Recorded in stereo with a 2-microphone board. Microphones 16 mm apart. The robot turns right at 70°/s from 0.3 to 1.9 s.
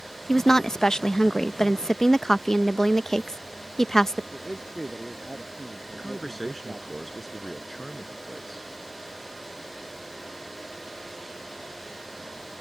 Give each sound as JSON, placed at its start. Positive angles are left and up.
{"t": 0.3, "sound": "a woman speaking", "azimuth_deg": 25}
{"t": 4.3, "sound": "a man speaking", "side_deg": 65}
{"t": 5.9, "sound": "a man speaking", "side_deg": 15}